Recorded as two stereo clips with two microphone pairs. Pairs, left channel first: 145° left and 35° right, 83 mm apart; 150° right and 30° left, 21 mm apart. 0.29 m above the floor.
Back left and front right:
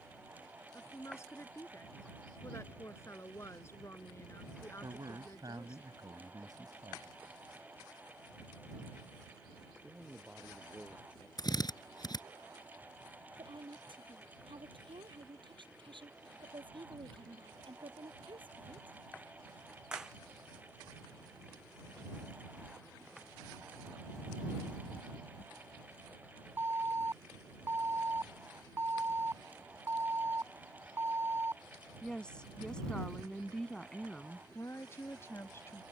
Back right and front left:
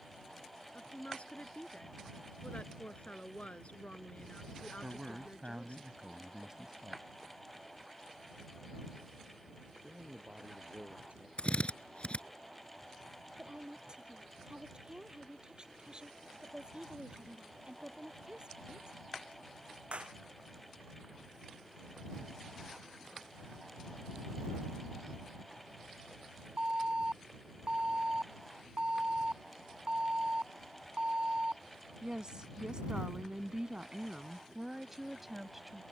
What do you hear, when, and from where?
0.7 s a woman speaking: 160° right
4.8 s a man speaking: 30° right
9.8 s a man speaking: 40° left
11.4 s a drill: straight behind
13.4 s a woman speaking: 25° right
19.9 s a clap: 50° left
26.6 s an alarm: 20° left
32.0 s a woman speaking: 70° left
34.5 s a woman speaking: 100° left